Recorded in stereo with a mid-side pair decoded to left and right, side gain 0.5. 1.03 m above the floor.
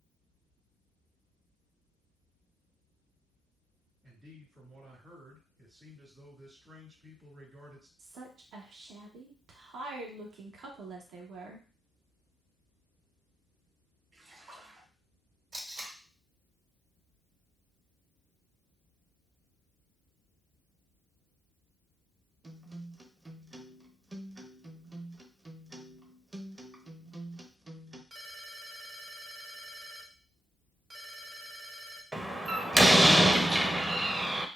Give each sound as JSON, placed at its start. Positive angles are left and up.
{"t": 4.0, "sound": "a man speaking", "azimuth_deg": -35, "distance_m": 2.0}
{"t": 8.0, "sound": "a woman speaking", "azimuth_deg": -65, "distance_m": 0.9}
{"t": 14.1, "sound": "a splash", "azimuth_deg": -55, "distance_m": 1.5}
{"t": 15.5, "sound": "tape being pulled", "azimuth_deg": -55, "distance_m": 2.0}
{"t": 22.4, "sound": "a guitar", "azimuth_deg": -25, "distance_m": 0.8}
{"t": 28.1, "sound": "a ringtone", "azimuth_deg": -35, "distance_m": 1.2}
{"t": 32.1, "sound": "a door slam", "azimuth_deg": -20, "distance_m": 0.7}